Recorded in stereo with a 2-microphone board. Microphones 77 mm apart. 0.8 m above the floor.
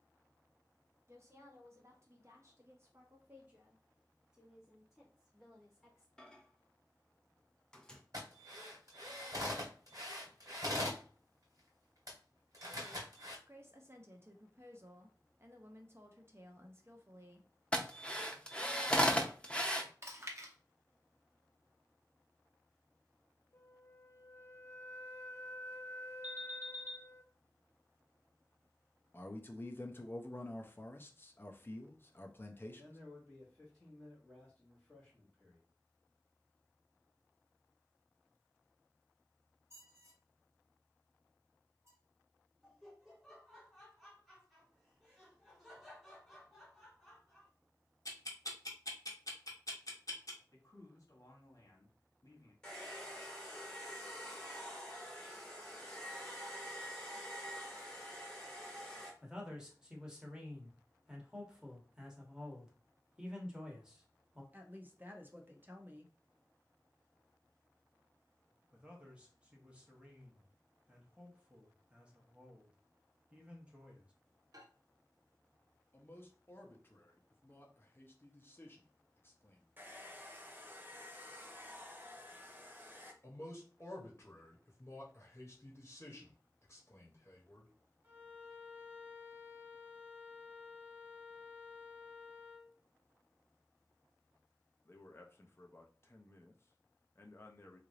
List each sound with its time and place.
1.1 s a woman speaking: 40° right (ahead or behind), 1.3 m; by 6.1 s 5° left (ahead or behind), 1.7 m
6.2 s a microwave: 10° left (ahead or behind), 0.6 m
8.1 s a drill: 55° right (ahead or behind), 1.7 m
13.5 s a woman speaking: 35° right (ahead or behind), 0.5 m
17.7 s a drill: 15° left (ahead or behind), 0.6 m
20.0 s chewing: 40° right (ahead or behind), 0.8 m
23.5 s a flute: 40° left (ahead or behind), 0.5 m
26.2 s an alarm: 25° right (ahead or behind), 1.8 m
29.1 s a man speaking: 30° left (ahead or behind), 0.6 m
32.8 s a man speaking: 15° left (ahead or behind), 1.7 m
39.7 s a squeak: 40° right (ahead or behind), 1.5 m
42.6 s laughter: centre (ahead or behind), 1.6 m
48.0 s ticking: 55° left (ahead or behind), 1.0 m
50.5 s a man speaking: 50° left (ahead or behind), 1.4 m
52.6 s a hair dryer: 10° left (ahead or behind), 1.5 m
59.2 s a man speaking: 10° right (ahead or behind), 1.1 m
64.5 s a woman speaking: 25° right (ahead or behind), 0.7 m
68.7 s a man speaking: 15° right (ahead or behind), 1.1 m
74.5 s a microwave: 55° right (ahead or behind), 0.6 m
75.9 s a man speaking: 30° left (ahead or behind), 0.8 m
79.8 s a hair dryer: 25° right (ahead or behind), 0.6 m
83.2 s a man speaking: 35° left (ahead or behind), 1.2 m
88.0 s a violin: 25° right (ahead or behind), 1.6 m
94.8 s a man speaking: 35° left (ahead or behind), 0.7 m